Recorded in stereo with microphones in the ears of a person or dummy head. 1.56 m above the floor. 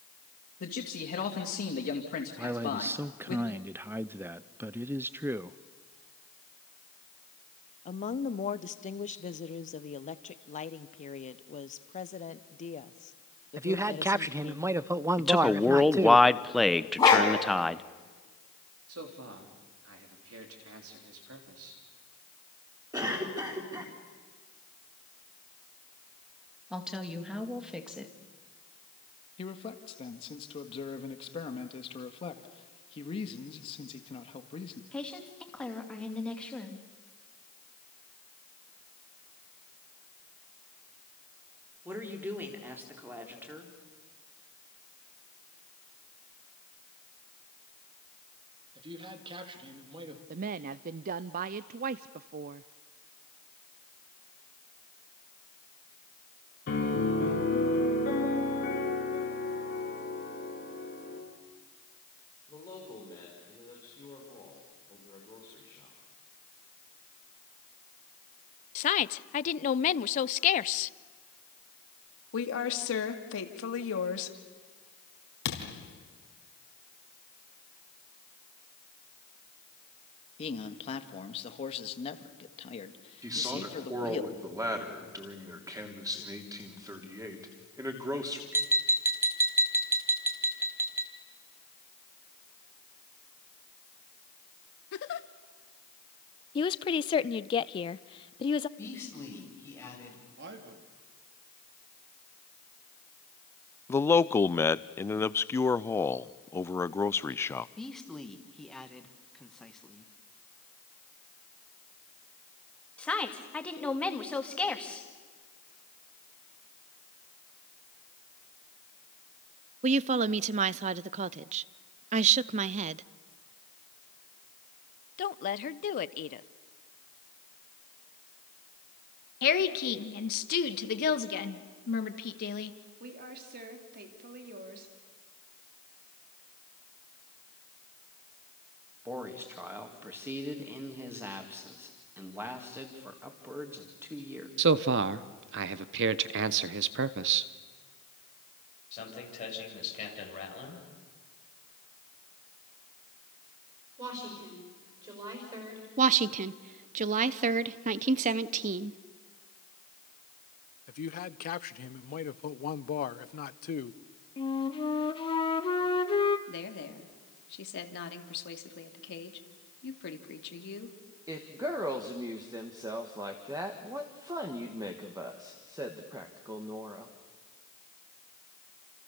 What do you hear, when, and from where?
0.6 s a man speaking: 55° left (ahead or behind), 2.5 m
2.4 s a man speaking: 10° right (ahead or behind), 0.6 m
7.8 s a woman speaking: 35° left (ahead or behind), 1.1 m
13.6 s a man speaking: 15° right (ahead or behind), 0.6 m
15.2 s a man speaking: 5° left (ahead or behind), 0.7 m
17.0 s a dog barking: 25° left (ahead or behind), 4 m
18.9 s a man speaking: 80° right, 4 m
22.9 s a cough: 20° right (ahead or behind), 4 m
26.7 s a woman speaking: centre (ahead or behind), 2.5 m
29.4 s a man speaking: 30° left (ahead or behind), 1.7 m
34.9 s a woman speaking: 5° left (ahead or behind), 3 m
41.9 s a woman speaking: 10° right (ahead or behind), 4 m
48.8 s a man speaking: 30° right (ahead or behind), 3 m
50.3 s a woman speaking: 50° right (ahead or behind), 0.5 m
56.7 s a piano: 50° left (ahead or behind), 5.5 m
62.5 s a man speaking: 25° left (ahead or behind), 5.5 m
68.8 s a woman speaking: 40° left (ahead or behind), 0.7 m
72.3 s a woman speaking: 80° left, 2.5 m
75.5 s a thud: 65° left (ahead or behind), 4 m
80.4 s a man speaking: 35° left (ahead or behind), 1.9 m
83.2 s a man speaking: 20° right (ahead or behind), 3 m
88.5 s tapping: 15° right (ahead or behind), 1.8 m
94.9 s a giggle: 60° left (ahead or behind), 1.0 m
96.5 s a woman speaking: 30° left (ahead or behind), 0.8 m
98.8 s a man speaking: 15° left (ahead or behind), 7 m
100.4 s a man speaking: 65° right (ahead or behind), 3 m
103.9 s a man speaking: 10° left (ahead or behind), 0.5 m
107.8 s a man speaking: 5° left (ahead or behind), 1.5 m
113.0 s a woman speaking: 10° left (ahead or behind), 2 m
119.8 s a woman speaking: 40° right (ahead or behind), 0.6 m
125.2 s a woman speaking: 50° left (ahead or behind), 0.8 m
129.4 s a woman speaking: 50° left (ahead or behind), 2.5 m
133.0 s a woman speaking: 55° right (ahead or behind), 3.5 m
139.1 s a man speaking: 10° right (ahead or behind), 2.5 m
144.6 s a man speaking: 70° right (ahead or behind), 1.0 m
148.9 s a man speaking: 40° left (ahead or behind), 8 m
154.0 s a woman speaking: 30° right (ahead or behind), 5.5 m
156.0 s a woman speaking: 45° right (ahead or behind), 0.8 m
160.9 s a man speaking: 45° left (ahead or behind), 0.7 m
164.4 s a flute: 25° left (ahead or behind), 1.0 m
166.5 s a woman speaking: 65° left (ahead or behind), 3 m
171.3 s a woman speaking: 15° right (ahead or behind), 1.4 m